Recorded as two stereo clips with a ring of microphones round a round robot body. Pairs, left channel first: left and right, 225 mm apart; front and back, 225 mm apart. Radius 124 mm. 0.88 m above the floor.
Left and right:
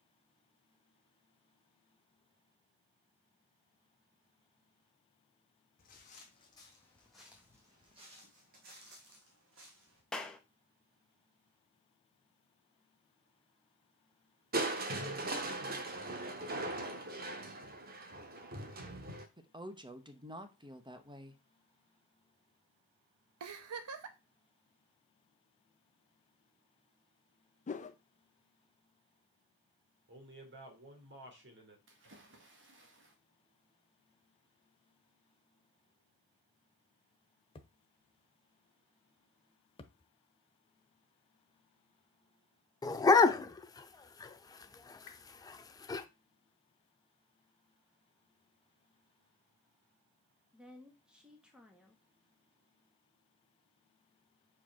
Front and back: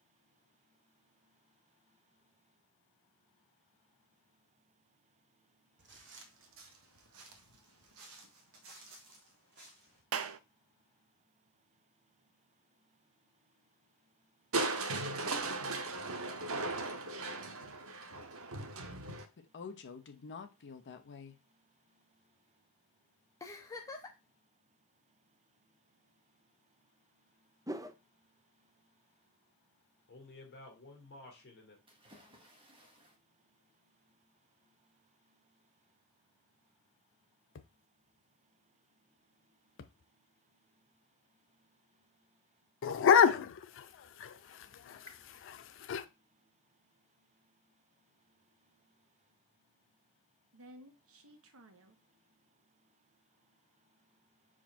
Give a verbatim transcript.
But Ojo did not feel that way. Only about one Martian in it. Then she triumphed.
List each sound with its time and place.
5.8 s footsteps: 145° left, 1.7 m; by 10.0 s 125° right, 2.5 m
10.1 s a clap: 175° left, 0.6 m
14.5 s crushing: 145° right, 0.7 m
19.4 s a woman speaking: 25° right, 1.0 m
23.4 s a giggle: 80° right, 0.9 m
27.7 s a whoosh: 115° left, 0.6 m
30.1 s a man speaking: 50° right, 3 m
31.9 s a splash: 115° right, 1.6 m
37.5 s hammering: 25° left, 0.9 m
42.8 s a dog barking: 20° left, 0.6 m
45.1 s a whoosh: 110° left, 2.5 m
50.5 s a woman speaking: 175° right, 1.3 m